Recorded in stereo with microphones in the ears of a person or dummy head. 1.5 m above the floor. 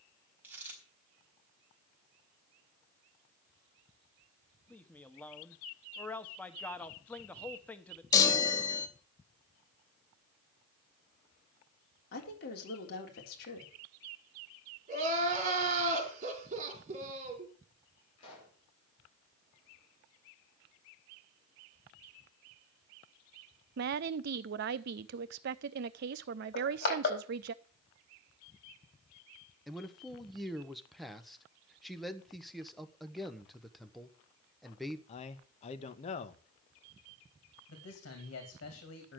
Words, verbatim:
Leave me alone, or else, by God, I'll fling the whole thing to the... I think there is little doubt if it's true. Mad indeed would I be to expect it in a case where my very senses reject... And when a full year was past, she led Theseus up again to the temple, and bade... I, I don't know. But this time he had specially...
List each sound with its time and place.
0.4 s a dropped coin: 10° right (ahead or behind), 4.5 m
4.7 s a man speaking: 10° left (ahead or behind), 1.1 m
8.1 s a chime: 20° left (ahead or behind), 1.1 m
12.1 s a woman speaking: 60° left (ahead or behind), 3.5 m
14.9 s crying: 45° right (ahead or behind), 4.5 m
18.2 s a pop: 35° left (ahead or behind), 5.5 m
23.8 s a woman speaking: 65° right (ahead or behind), 0.6 m
26.5 s crushing: 60° left (ahead or behind), 4.5 m
29.7 s a man speaking: centre (ahead or behind), 1.1 m
35.1 s a man speaking: 40° left (ahead or behind), 1.2 m
37.7 s a man speaking: 85° left, 2.5 m